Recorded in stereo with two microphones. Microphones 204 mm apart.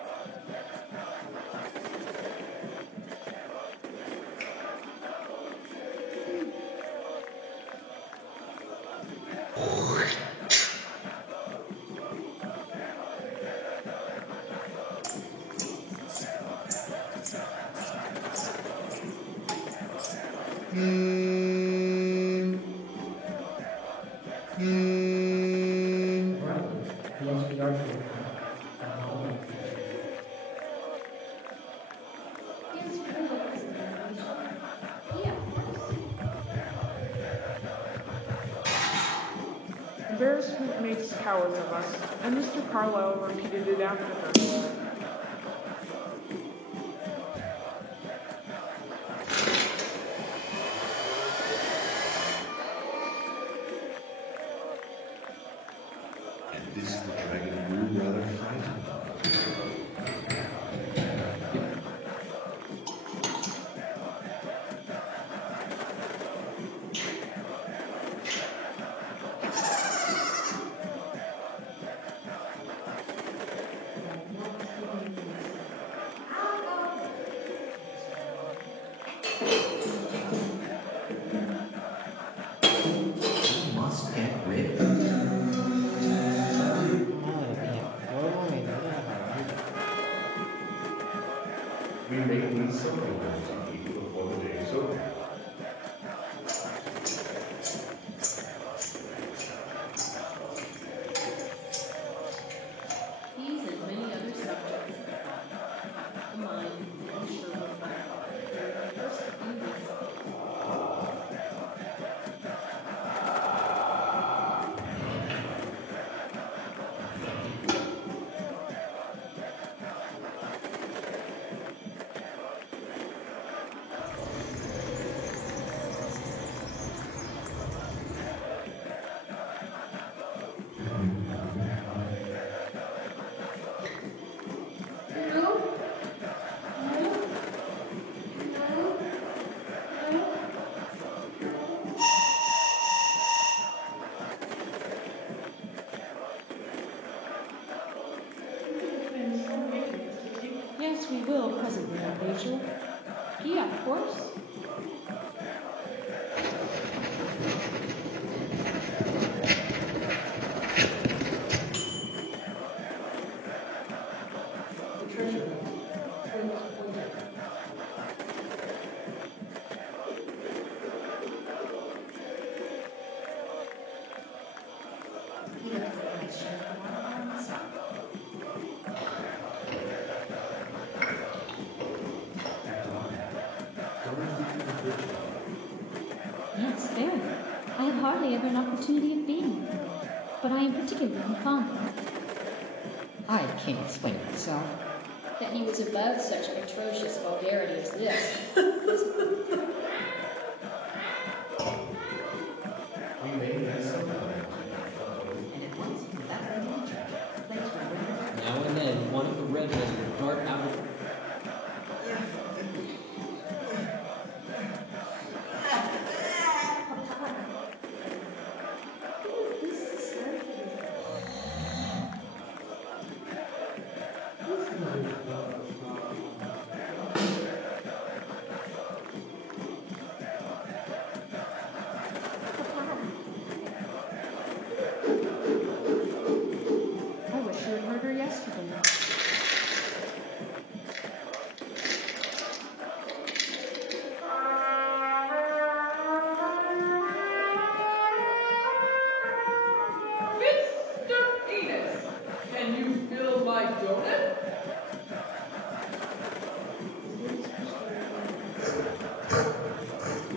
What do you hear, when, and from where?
4.4 s a finger snap: 40° left (ahead or behind), 1.5 m
6.2 s throat clearing: 5° left (ahead or behind), 1.9 m
9.6 s throat clearing: 70° right (ahead or behind), 0.5 m
15.0 s dripping: 15° right (ahead or behind), 0.7 m
20.7 s a phone buzzing: 50° right (ahead or behind), 3 m
26.3 s a man speaking: 5° left (ahead or behind), 2.5 m
32.7 s a woman speaking: 45° left (ahead or behind), 1.4 m
35.1 s tapping: 70° right (ahead or behind), 0.6 m
38.6 s dishes clattering: 65° left (ahead or behind), 1.5 m
40.1 s a woman speaking: 10° right (ahead or behind), 0.6 m
44.4 s a snare drum: 25° right (ahead or behind), 0.6 m
47.3 s crumpling: 60° left (ahead or behind), 1.0 m
49.8 s a blender: 50° left (ahead or behind), 2.5 m
52.5 s a squeak: 15° right (ahead or behind), 1.8 m
56.5 s a man speaking: 50° right (ahead or behind), 0.9 m
59.0 s a bell: 60° right (ahead or behind), 0.8 m
62.9 s a dropped coin: 30° right (ahead or behind), 0.8 m
66.9 s a finger snap: 30° right (ahead or behind), 3.5 m
69.4 s laughter: 40° left (ahead or behind), 0.8 m
74.0 s a woman speaking: 30° right (ahead or behind), 1.9 m
76.3 s a woman speaking: 45° right (ahead or behind), 2.5 m
79.2 s breaking glass: 5° left (ahead or behind), 3 m
83.5 s a man speaking: 5° right (ahead or behind), 2.5 m
84.8 s a guitar: 25° right (ahead or behind), 1.3 m
87.1 s a cough: 35° right (ahead or behind), 0.6 m
89.7 s a trumpet: 10° left (ahead or behind), 0.8 m
92.1 s a man speaking: 50° left (ahead or behind), 2 m
96.5 s dripping: 80° left, 2 m
103.4 s a woman speaking: 10° right (ahead or behind), 0.7 m
110.2 s breathing: 40° left (ahead or behind), 0.5 m
114.7 s a drawer: 30° right (ahead or behind), 2.5 m
117.7 s tapping: 15° right (ahead or behind), 1.2 m
124.0 s a bird: 55° left (ahead or behind), 0.6 m
130.7 s laughter: 55° left (ahead or behind), 2 m
133.8 s a squeak: 55° right (ahead or behind), 0.8 m
135.2 s a child speaking: 50° right (ahead or behind), 0.9 m
142.0 s an alarm: 20° left (ahead or behind), 1.6 m
148.6 s a woman speaking: centre (ahead or behind), 3.5 m
150.8 s a woman speaking: 30° right (ahead or behind), 0.8 m
156.4 s writing: 50° right (ahead or behind), 0.5 m
161.7 s a microwave: 30° left (ahead or behind), 0.6 m
165.0 s a woman speaking: 25° left (ahead or behind), 2 m
170.0 s a whoosh: 50° left (ahead or behind), 1.9 m
175.6 s a woman speaking: 15° right (ahead or behind), 1.2 m
179.0 s chewing: 50° left (ahead or behind), 1.7 m
182.7 s a man speaking: 10° right (ahead or behind), 1.9 m
186.5 s a woman speaking: 25° left (ahead or behind), 0.5 m
193.3 s a man speaking: 30° left (ahead or behind), 0.5 m
195.4 s a woman speaking: 30° left (ahead or behind), 0.7 m
198.1 s a giggle: 70° left (ahead or behind), 1.0 m
199.8 s a cat meowing: 15° right (ahead or behind), 3 m
201.6 s a clunk: 15° left (ahead or behind), 0.7 m
203.2 s a man speaking: 30° left (ahead or behind), 2 m
205.5 s a man speaking: 20° right (ahead or behind), 1.0 m
208.3 s a man speaking: 25° right (ahead or behind), 1.0 m
209.7 s a gunshot: 5° right (ahead or behind), 0.9 m
212.0 s crying: 45° right (ahead or behind), 1.0 m
216.8 s a woman speaking: 35° right (ahead or behind), 0.9 m
221.0 s snoring: 55° left (ahead or behind), 2.5 m
224.4 s a woman speaking: 10° right (ahead or behind), 3.5 m
227.2 s a snare drum: 5° right (ahead or behind), 1.2 m
232.5 s a woman speaking: 25° right (ahead or behind), 0.7 m
235.0 s a whoosh: 25° right (ahead or behind), 2 m
237.3 s a woman speaking: 10° right (ahead or behind), 0.6 m
238.8 s crushing: 60° right (ahead or behind), 0.8 m
244.2 s a trumpet: 20° right (ahead or behind), 1.7 m
250.4 s a shout: 50° left (ahead or behind), 2 m
257.0 s a woman speaking: 25° right (ahead or behind), 3.5 m
258.6 s sawing: 75° left (ahead or behind), 0.9 m